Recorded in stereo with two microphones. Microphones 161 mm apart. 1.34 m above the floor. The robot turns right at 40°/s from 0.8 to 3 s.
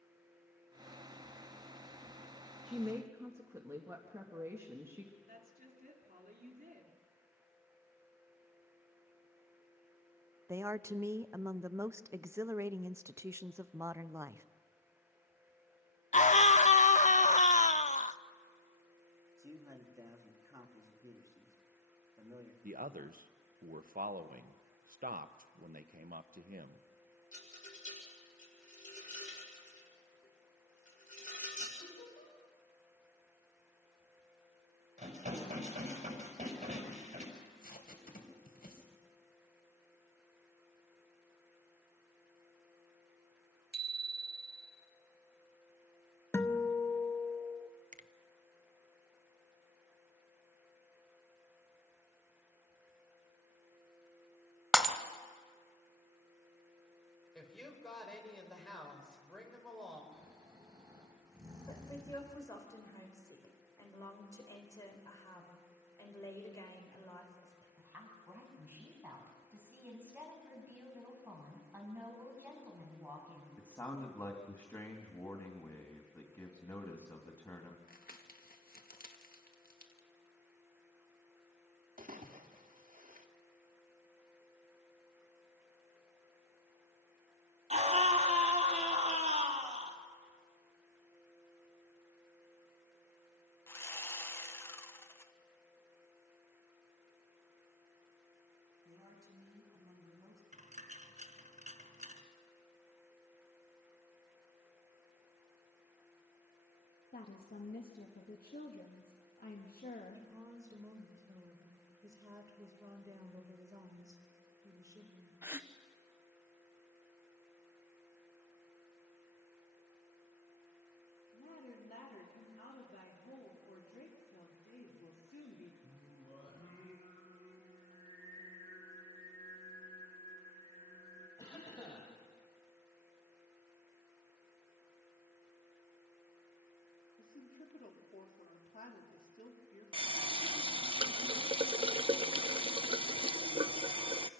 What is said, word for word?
She made consequently what preparation she That's just it, Paula, you did. They are to me among the most exhilarating institutions of modern life. two hundred thousand copies of Peterson's familiar. The others, who were following, stopped when they came up to him. If you've got any in the house, bring them along. But Frithjof was often homesick and longed to enter a harbour and lead again a lifeless planet. How frightened she felt to see instead of her dear little fawn, a noble gentleman walking. It sounded like the strange warning wave that gives notice of the turn of... That is some mischief of the children's, I am sure. He paused a moment, however. His hat was drawn down over his eyes. He was shivering. Ladder, ladder, come out of thy hole, for Drakesfell's days will soon be... The centripetal force on our planet is still fearful.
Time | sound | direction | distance
2.7 | a woman speaking | 5° right (ahead or behind) | 2.0 m
5.3 | a woman speaking | 65° right (ahead or behind) | 3.5 m
10.5 | a woman speaking | 15° right (ahead or behind) | 0.6 m
16.1 | a scream | 50° left (ahead or behind) | 0.7 m
19.4 | a man speaking | 20° right (ahead or behind) | 2.5 m
22.6 | a man speaking | 65° right (ahead or behind) | 0.8 m
27.3 | a rattle | 60° left (ahead or behind) | 4.5 m
31.8 | laughter | 65° left (ahead or behind) | 8.5 m
35.0 | dishes clattering | 50° right (ahead or behind) | 5.5 m
37.4 | tape being pulled | 80° left | 3.5 m
43.7 | a bicycle bell | 80° left | 2 m
46.3 | a guitar | 15° left (ahead or behind) | 0.9 m
47.9 | a finger snap | 55° right (ahead or behind) | 0.6 m
54.7 | breaking glass | 5° right (ahead or behind) | 1.7 m
57.4 | a woman speaking | 5° left (ahead or behind) | 6 m
60.1 | snoring | 25° right (ahead or behind) | 5 m
61.7 | a woman speaking | 25° left (ahead or behind) | 4.5 m
67.8 | a woman speaking | 15° right (ahead or behind) | 8 m
73.6 | a man speaking | 25° left (ahead or behind) | 2.5 m
77.9 | crumpling | 75° left (ahead or behind) | 1.5 m
82.0 | a splash | 60° right (ahead or behind) | 1.9 m
87.7 | a scream | 45° right (ahead or behind) | 3 m
93.7 | sawing | 15° left (ahead or behind) | 0.9 m
98.8 | a woman speaking | 20° right (ahead or behind) | 8 m
100.5 | a dropped coin | 55° right (ahead or behind) | 2 m
107.1 | a woman speaking | 80° left | 1.8 m
110.1 | a woman speaking | 20° right (ahead or behind) | 4 m
115.4 | a gasp | 15° right (ahead or behind) | 0.9 m
121.3 | a woman speaking | 80° left | 3 m
125.8 | singing | 35° left (ahead or behind) | 9.5 m
131.4 | a cough | 25° left (ahead or behind) | 7 m
137.2 | a woman speaking | 60° left (ahead or behind) | 3 m
139.9 | a running tap | 35° right (ahead or behind) | 0.6 m